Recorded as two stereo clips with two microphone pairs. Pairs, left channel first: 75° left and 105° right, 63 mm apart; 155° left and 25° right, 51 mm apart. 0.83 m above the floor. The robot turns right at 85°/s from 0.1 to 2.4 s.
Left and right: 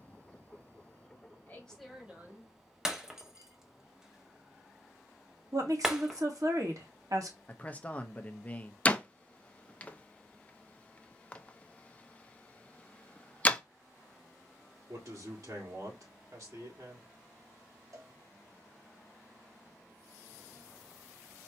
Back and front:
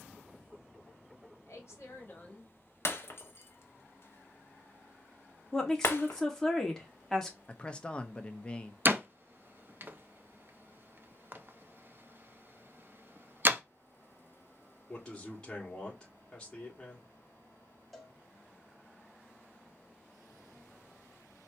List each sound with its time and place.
1.5 s a woman speaking: 135° left, 1.9 m; by 2.5 s 145° right, 1.9 m
2.9 s breaking glass: straight behind, 1.0 m
5.5 s a woman speaking: 125° right, 1.5 m
7.5 s a man speaking: 120° left, 0.7 m
8.8 s a door slam: 5° left, 0.5 m
14.9 s a man speaking: 130° right, 1.7 m
17.9 s a cowbell: 115° right, 1.0 m